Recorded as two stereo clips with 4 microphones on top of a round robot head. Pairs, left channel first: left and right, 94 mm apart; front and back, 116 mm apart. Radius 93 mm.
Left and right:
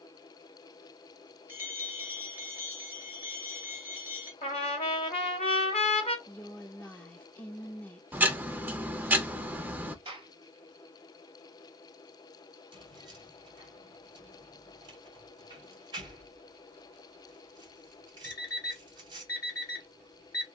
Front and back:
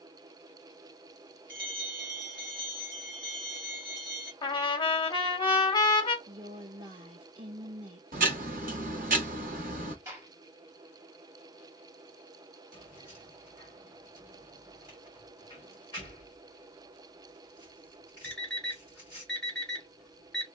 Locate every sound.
1.5 s a bell: 160° right, 1.7 m
4.4 s a trumpet: 40° left, 0.7 m
6.3 s a woman speaking: 160° left, 0.6 m
8.1 s ticking: 160° right, 0.6 m
10.1 s a gunshot: 115° right, 2.5 m
12.7 s keys jangling: 125° right, 2.5 m
18.2 s an alarm clock: 75° left, 0.9 m